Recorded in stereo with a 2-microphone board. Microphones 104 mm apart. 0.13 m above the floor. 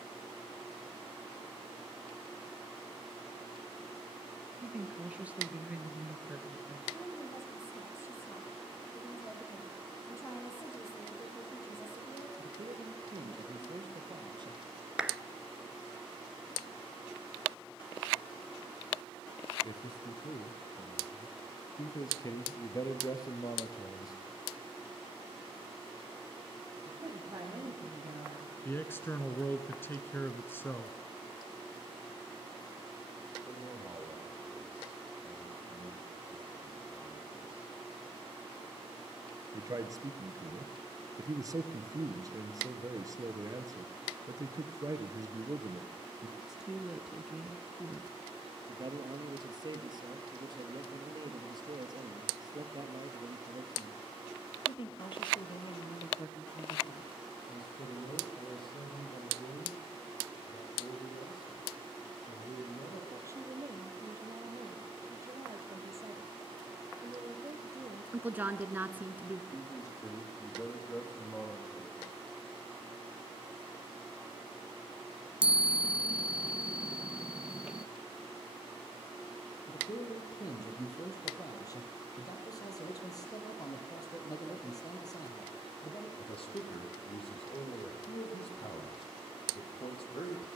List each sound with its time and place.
4.6 s a woman speaking: 15° right (ahead or behind), 2.5 m
6.9 s a woman speaking: 30° left (ahead or behind), 5.5 m
12.4 s a man speaking: 45° right (ahead or behind), 4 m
15.0 s a clap: 10° right (ahead or behind), 1.4 m
19.6 s a man speaking: 45° left (ahead or behind), 1.9 m
21.8 s a man speaking: 40° left (ahead or behind), 2 m
26.9 s a woman speaking: 30° right (ahead or behind), 6 m
28.6 s a man speaking: 20° left (ahead or behind), 1.4 m
33.5 s a man speaking: 10° right (ahead or behind), 6 m
39.5 s a man speaking: 35° right (ahead or behind), 2 m
46.4 s a woman speaking: 5° right (ahead or behind), 1.1 m
48.7 s a man speaking: 45° right (ahead or behind), 2.5 m
54.7 s a woman speaking: 50° left (ahead or behind), 3 m
57.5 s a man speaking: 50° left (ahead or behind), 5.5 m
63.1 s a woman speaking: 30° right (ahead or behind), 3 m
68.1 s a woman speaking: 20° right (ahead or behind), 1.3 m
69.5 s a man speaking: 25° left (ahead or behind), 6.5 m
75.4 s a chime: 10° right (ahead or behind), 0.8 m
79.7 s a man speaking: 35° left (ahead or behind), 3.5 m
86.2 s a man speaking: 65° left (ahead or behind), 6 m